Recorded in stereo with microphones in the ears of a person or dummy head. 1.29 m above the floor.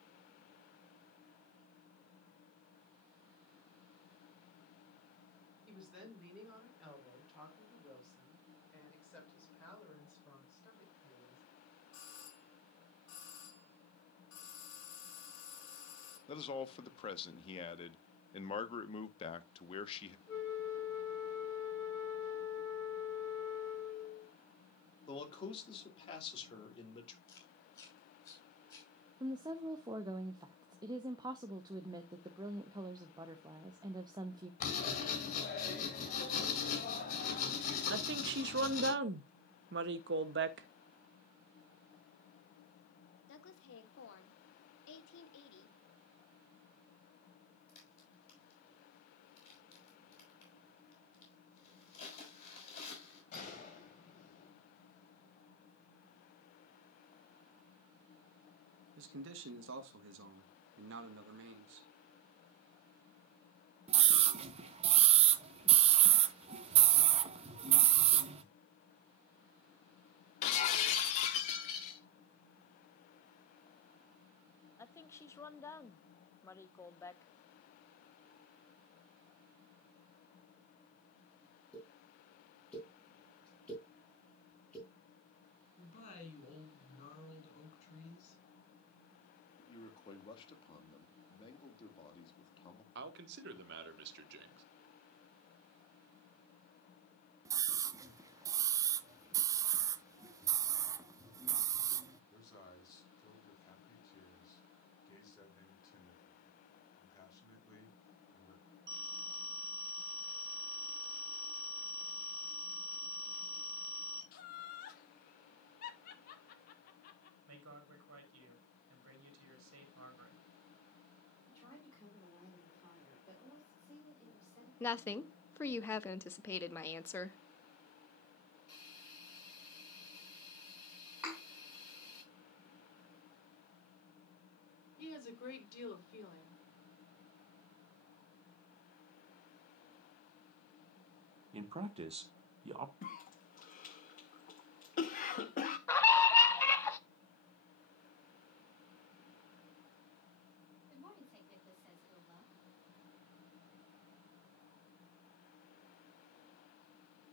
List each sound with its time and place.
5.7 s a woman speaking: 10° right (ahead or behind), 4 m; by 11.4 s 15° left (ahead or behind), 6 m
11.9 s a doorbell: 70° left (ahead or behind), 2.5 m
16.3 s a man speaking: 30° left (ahead or behind), 1.0 m
20.3 s a flute: 15° left (ahead or behind), 5 m
25.1 s a man speaking: 30° left (ahead or behind), 2.5 m
27.3 s chewing: 20° left (ahead or behind), 3.5 m
29.2 s a woman speaking: 20° right (ahead or behind), 0.8 m
34.6 s writing: 45° left (ahead or behind), 4.5 m
37.9 s a woman speaking: 60° right (ahead or behind), 0.8 m
43.3 s a woman speaking: 70° left (ahead or behind), 1.9 m
47.7 s a crack: 35° left (ahead or behind), 6 m
53.3 s a gunshot: 40° left (ahead or behind), 5.5 m
59.0 s a man speaking: 70° right (ahead or behind), 1.2 m
63.9 s a scream: 35° right (ahead or behind), 1.1 m
70.4 s breaking glass: 40° left (ahead or behind), 1.0 m
74.8 s a woman speaking: 15° left (ahead or behind), 0.9 m
81.7 s a pop: 5° left (ahead or behind), 6 m
85.8 s a woman speaking: 35° left (ahead or behind), 6.5 m
89.6 s a man speaking: 30° left (ahead or behind), 1.8 m
93.0 s a man speaking: 65° right (ahead or behind), 1.2 m
97.5 s a scream: 20° right (ahead or behind), 1.2 m
102.3 s a man speaking: 20° left (ahead or behind), 4 m
108.9 s a phone ringing: 25° right (ahead or behind), 4 m
114.3 s laughter: 50° left (ahead or behind), 1.5 m
117.5 s a man speaking: 85° right, 3 m
121.5 s a woman speaking: 15° left (ahead or behind), 3.5 m
124.8 s a woman speaking: 10° left (ahead or behind), 0.7 m
128.7 s a hiss: 20° left (ahead or behind), 8.5 m
131.2 s a thud: 5° right (ahead or behind), 5.5 m
135.0 s a woman speaking: 55° left (ahead or behind), 3.5 m
141.5 s a man speaking: 30° right (ahead or behind), 0.8 m
143.0 s a cough: 40° left (ahead or behind), 1.1 m
145.9 s a scream: 15° left (ahead or behind), 1.0 m
150.9 s a woman speaking: centre (ahead or behind), 7.5 m